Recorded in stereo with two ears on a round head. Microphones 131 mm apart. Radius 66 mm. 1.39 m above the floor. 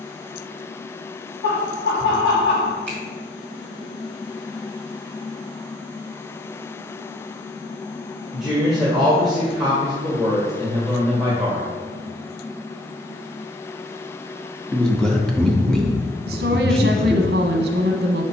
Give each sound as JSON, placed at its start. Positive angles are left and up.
{"t": 1.4, "sound": "laughter", "side_deg": 80, "distance_m": 2.5}
{"t": 2.9, "sound": "a finger snap", "side_deg": 10, "distance_m": 1.7}
{"t": 8.3, "sound": "a woman speaking", "side_deg": 0, "distance_m": 1.1}
{"t": 14.7, "sound": "a man speaking", "side_deg": 5, "distance_m": 0.9}
{"t": 16.3, "sound": "a woman speaking", "side_deg": -75, "distance_m": 1.0}